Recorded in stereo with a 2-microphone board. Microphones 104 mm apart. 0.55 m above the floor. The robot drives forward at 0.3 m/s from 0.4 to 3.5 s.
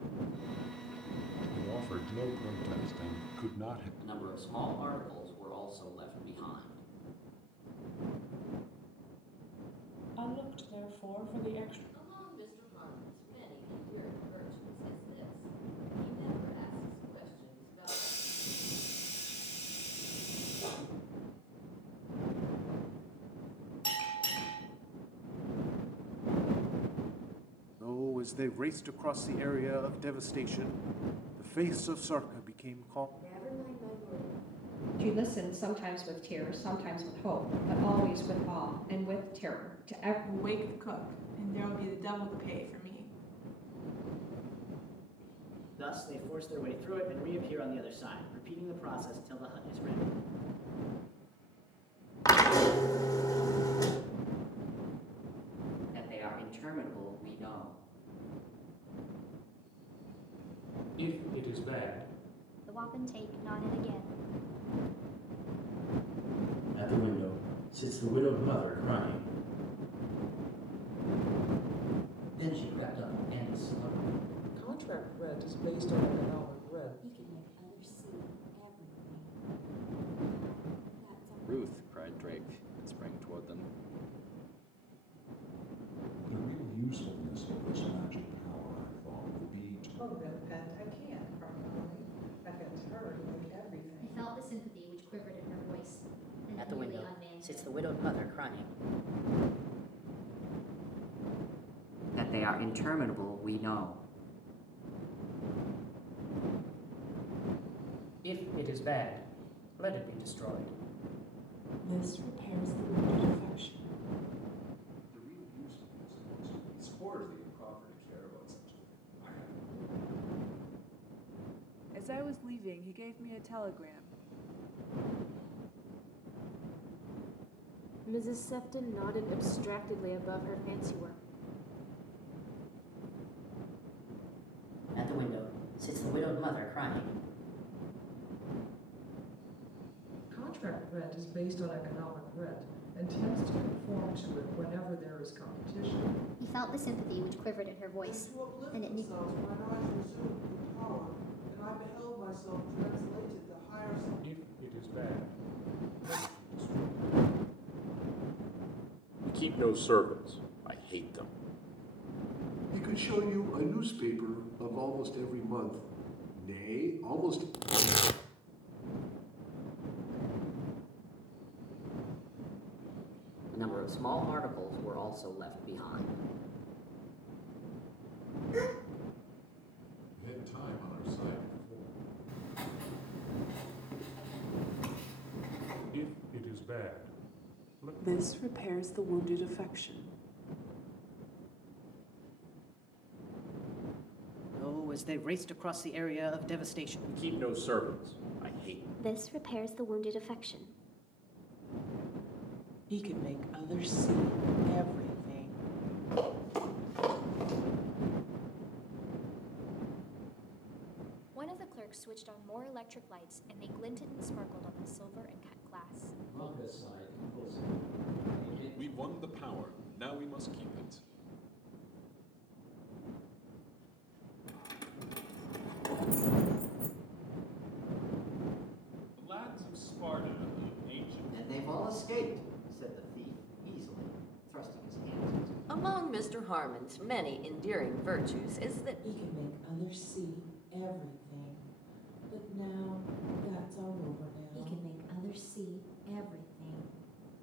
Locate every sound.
1.5 s a man speaking: 5° right (ahead or behind), 1.3 m; by 3.9 s 10° right (ahead or behind), 0.9 m
4.0 s a man speaking: 50° left (ahead or behind), 4.5 m
10.2 s a woman speaking: 75° left (ahead or behind), 4 m
11.9 s a woman speaking: 50° left (ahead or behind), 9 m
17.8 s a hiss: 80° left, 6.5 m
23.8 s a bell: 50° left (ahead or behind), 4.5 m
27.8 s a man speaking: 25° right (ahead or behind), 0.6 m
33.2 s a woman speaking: 25° right (ahead or behind), 8 m
35.0 s a woman speaking: 10° right (ahead or behind), 8.5 m
40.2 s a woman speaking: 20° left (ahead or behind), 4.5 m
45.8 s a man speaking: 10° right (ahead or behind), 5 m
52.2 s a drill: 35° left (ahead or behind), 1.7 m
55.9 s a man speaking: 15° left (ahead or behind), 8.5 m
61.0 s a man speaking: 50° left (ahead or behind), 5 m
62.7 s a woman speaking: 10° left (ahead or behind), 1.2 m
66.7 s a man speaking: 70° left (ahead or behind), 9.5 m
72.3 s a man speaking: 70° left (ahead or behind), 8 m
74.6 s a woman speaking: 50° left (ahead or behind), 2.5 m
77.0 s a woman speaking: 55° right (ahead or behind), 1.9 m
81.5 s a man speaking: 25° right (ahead or behind), 0.8 m
86.2 s a man speaking: 70° left (ahead or behind), 2.5 m
90.0 s a woman speaking: 20° left (ahead or behind), 10 m
94.0 s a woman speaking: 5° left (ahead or behind), 8.5 m
96.6 s a man speaking: 45° right (ahead or behind), 1.4 m
102.2 s a man speaking: 25° left (ahead or behind), 1.3 m
108.2 s a man speaking: 30° left (ahead or behind), 3 m
111.8 s a woman speaking: 70° left (ahead or behind), 4.5 m
115.0 s a man speaking: 35° right (ahead or behind), 5.5 m
116.7 s a man speaking: 30° left (ahead or behind), 10 m
121.9 s a woman speaking: 35° right (ahead or behind), 0.7 m
128.1 s a woman speaking: 35° left (ahead or behind), 0.8 m
134.9 s a man speaking: 40° left (ahead or behind), 5 m
140.3 s a woman speaking: 10° right (ahead or behind), 8 m
146.4 s a woman speaking: 30° left (ahead or behind), 1.0 m
148.0 s a woman speaking: 45° left (ahead or behind), 8.5 m
154.2 s a man speaking: 65° right (ahead or behind), 2 m
156.0 s a zipper: 45° right (ahead or behind), 1.1 m
159.2 s a man speaking: 50° left (ahead or behind), 1.0 m
162.7 s a man speaking: 55° right (ahead or behind), 3.5 m
167.5 s tearing paper: 65° left (ahead or behind), 0.6 m
173.5 s a man speaking: 35° left (ahead or behind), 1.3 m
178.5 s a gasp: 25° right (ahead or behind), 3 m
180.2 s a man speaking: 60° left (ahead or behind), 6.5 m
182.3 s writing: 10° left (ahead or behind), 3.5 m
185.9 s a man speaking: 45° right (ahead or behind), 1.7 m
188.0 s a woman speaking: 30° left (ahead or behind), 0.9 m
194.6 s a man speaking: 5° right (ahead or behind), 0.8 m
197.1 s a man speaking: 30° right (ahead or behind), 1.6 m
199.0 s a woman speaking: 10° left (ahead or behind), 0.7 m
202.9 s a woman speaking: 10° right (ahead or behind), 1.3 m
206.1 s running footsteps: 15° left (ahead or behind), 6.5 m; by 207.6 s centre (ahead or behind), 5.5 m
211.3 s a woman speaking: 5° left (ahead or behind), 0.7 m
216.3 s a man speaking: 70° left (ahead or behind), 5.5 m
218.8 s a man speaking: centre (ahead or behind), 1.8 m
224.5 s keys jangling: 40° left (ahead or behind), 1.2 m
229.2 s a man speaking: 55° right (ahead or behind), 3 m
231.3 s a man speaking: 35° left (ahead or behind), 6 m
235.7 s a woman speaking: centre (ahead or behind), 1.6 m
239.0 s a woman speaking: 45° left (ahead or behind), 9.5 m
244.5 s a woman speaking: 10° right (ahead or behind), 8 m